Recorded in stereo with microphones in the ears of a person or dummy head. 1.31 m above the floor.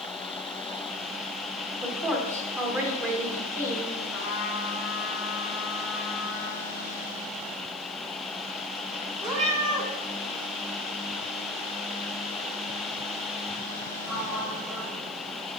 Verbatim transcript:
Reports already ready to feed.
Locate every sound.
1.8 s a woman speaking: 10° right (ahead or behind), 1.3 m
4.1 s a trumpet: 55° left (ahead or behind), 1.3 m
9.2 s a cat meowing: 30° right (ahead or behind), 1.7 m
14.0 s a sliding door: 10° right (ahead or behind), 1.5 m